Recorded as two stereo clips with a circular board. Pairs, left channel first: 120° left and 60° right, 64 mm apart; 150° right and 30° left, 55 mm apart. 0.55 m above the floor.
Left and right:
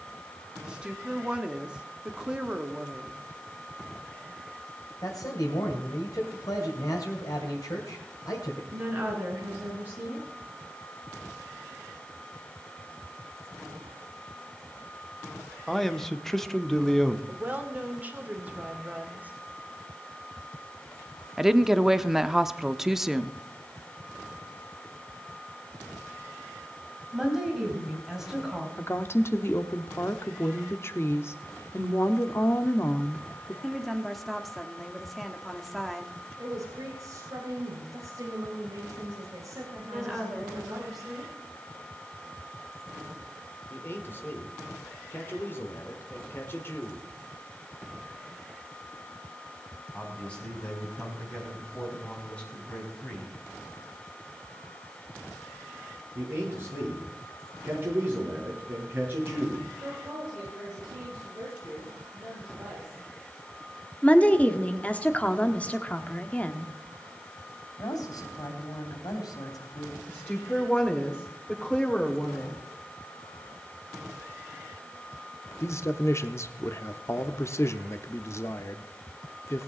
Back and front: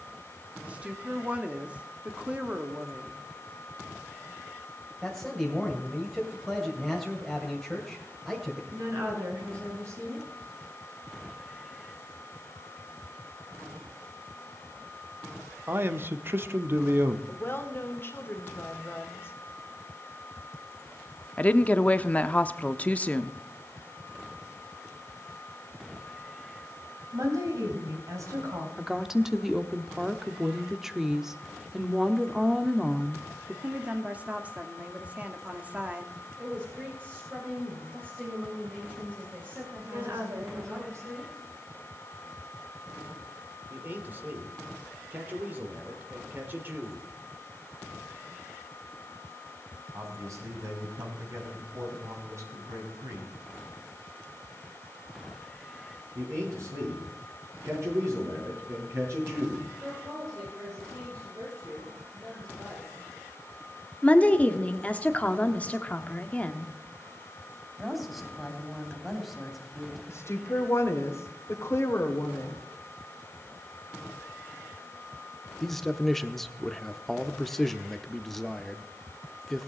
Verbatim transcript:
The stupider one is, the clearer one is. That Sunday morning, when you took the pledge at Nazareth Avenue Church, I took it. None other has ever seen it. I am Sir Tristram de Leon. A well-known children's rhyme runs. I didn't get away from that hospital too soon. Monday evening, Esther Cobb got into the open park avoiding the trees and wandered on and on. Henry Dunbar stopped suddenly with his hand upon his side. There was great scrubbing and dusting among the masons as they set the houses. And others were not asleep. He ain't asleep. Catch a weasel at it, don't catch a Jew. Obviously, they would come together before the Nautilus could break free. He ain't asleep. Catch a weasel at it, don't catch a Jew. No quality of hers attains to virtue, none to vice. Monday evening, Esther called on Mister Cropper again. He also supplied one of other sorts of food. The stupider one is, the clearer one is. These definitions would have all the precision that could be desired if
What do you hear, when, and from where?
0.6 s a woman speaking: straight ahead, 1.2 m
5.0 s a man speaking: 115° left, 2.5 m
8.7 s a woman speaking: 5° left, 7 m
15.7 s a man speaking: 40° left, 0.8 m
17.3 s a woman speaking: 115° right, 1.9 m
21.4 s a woman speaking: 135° right, 0.6 m
27.1 s a woman speaking: 25° left, 3 m
28.8 s a woman speaking: 110° left, 1.0 m
33.6 s a woman speaking: 30° left, 1.2 m
36.4 s a woman speaking: 30° right, 3.5 m
39.9 s a woman speaking: 25° left, 2.5 m
43.7 s a man speaking: 75° left, 2 m
49.9 s a man speaking: 50° left, 5 m
56.1 s a man speaking: straight ahead, 7.5 m
59.8 s a woman speaking: 5° left, 9 m
64.0 s a woman speaking: 170° left, 1.2 m
67.8 s a woman speaking: 120° left, 3 m
70.1 s a woman speaking: 175° right, 2 m
75.6 s a man speaking: 130° left, 0.8 m